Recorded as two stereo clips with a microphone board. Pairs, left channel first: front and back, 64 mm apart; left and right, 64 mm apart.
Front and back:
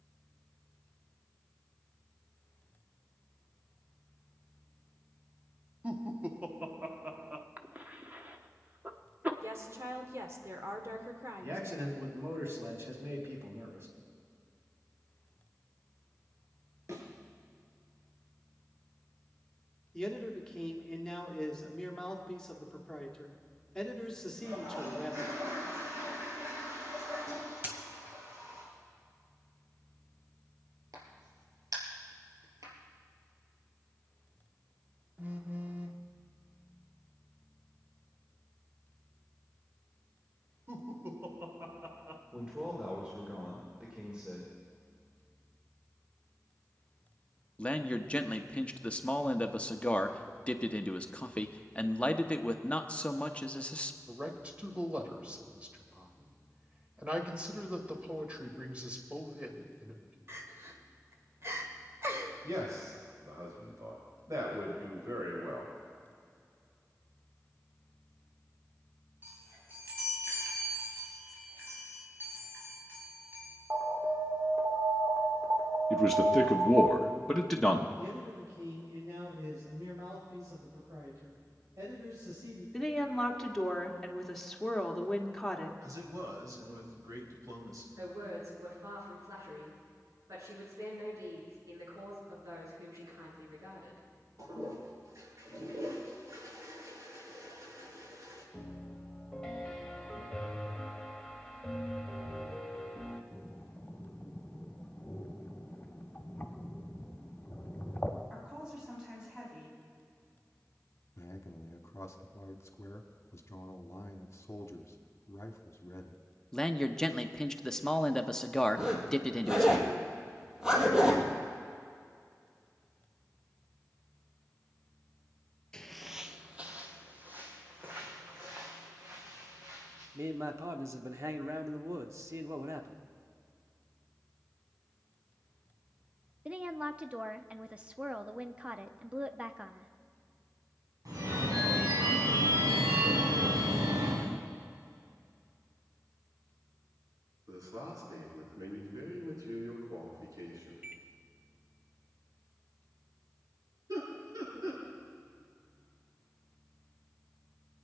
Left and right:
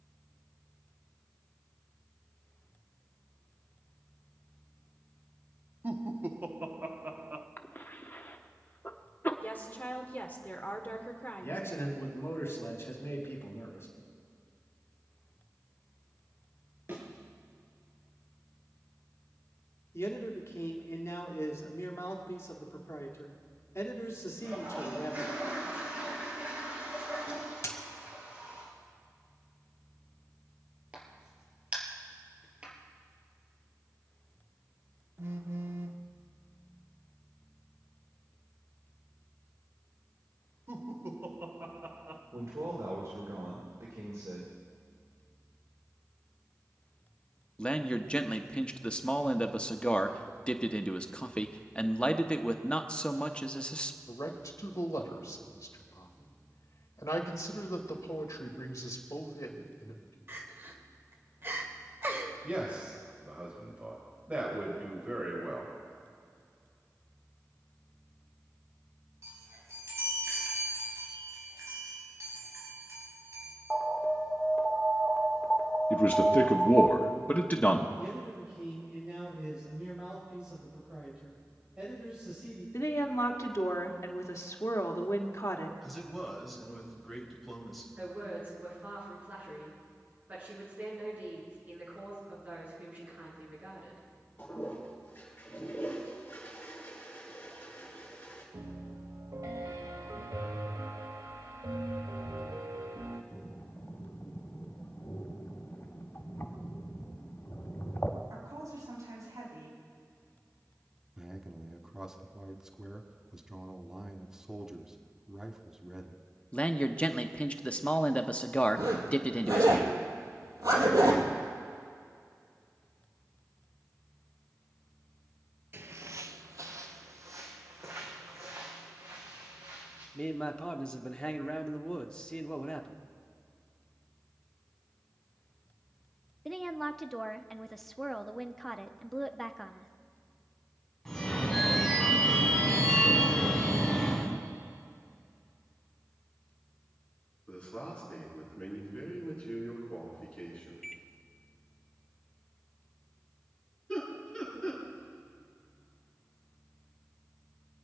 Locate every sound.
5.8 s laughter: 125° right, 1.1 m
7.6 s a cough: 130° left, 1.1 m
9.4 s a woman speaking: 150° left, 1.8 m
11.4 s a man speaking: 135° left, 4 m
16.9 s a thud: 140° right, 4.5 m
19.9 s a man speaking: 75° left, 1.8 m
24.4 s a toilet flushing: 140° right, 7 m
27.6 s a dropped coin: 125° left, 1.9 m
30.9 s a crack: 160° right, 3.5 m
35.2 s a phone buzzing: 125° right, 1.0 m
40.7 s laughter: 135° right, 1.7 m
42.3 s a man speaking: 110° right, 2.5 m
47.6 s a man speaking: 40° left, 0.8 m
54.1 s a man speaking: 110° left, 2.5 m
60.3 s crying: 140° right, 1.7 m
62.4 s a man speaking: 155° right, 3 m
69.2 s a chime: 125° right, 5.5 m
73.7 s an alarm: straight behind, 1.8 m
75.9 s a man speaking: 80° left, 0.9 m
78.0 s a man speaking: 160° right, 3.5 m
82.7 s a woman speaking: 85° left, 1.6 m
85.8 s a man speaking: straight behind, 3.5 m
88.0 s a woman speaking: 150° right, 7 m
94.4 s a toilet flushing: 150° left, 4.5 m
98.5 s a piano: 80° right, 1.6 m
103.3 s breathing: 55° left, 1.7 m
108.3 s a woman speaking: 100° right, 5.5 m
111.2 s a man speaking: 10° right, 1.3 m
116.5 s a man speaking: 65° left, 0.8 m
118.8 s a zipper: 105° right, 2.5 m
125.7 s footsteps: 65° right, 0.7 m; by 130.0 s 130° right, 5 m
130.1 s a man speaking: 160° left, 1.1 m
136.4 s a woman speaking: 175° left, 0.6 m
141.1 s a phone ringing: 175° left, 3.5 m
147.5 s a man speaking: 160° left, 6 m
150.8 s a microwave: 175° left, 0.8 m
153.9 s laughter: 170° left, 7.5 m